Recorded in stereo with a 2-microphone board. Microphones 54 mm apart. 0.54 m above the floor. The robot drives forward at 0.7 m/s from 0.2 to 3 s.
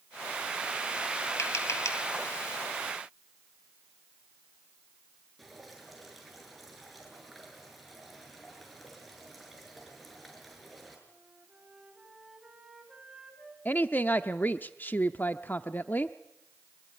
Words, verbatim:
Anything I can reach, she replied confidently.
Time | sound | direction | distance
1.4 | tapping | 55° left (ahead or behind) | 1.8 m
5.4 | dripping | centre (ahead or behind) | 6.5 m
11.1 | a flute | 10° right (ahead or behind) | 4.5 m
13.7 | a woman speaking | 35° left (ahead or behind) | 0.7 m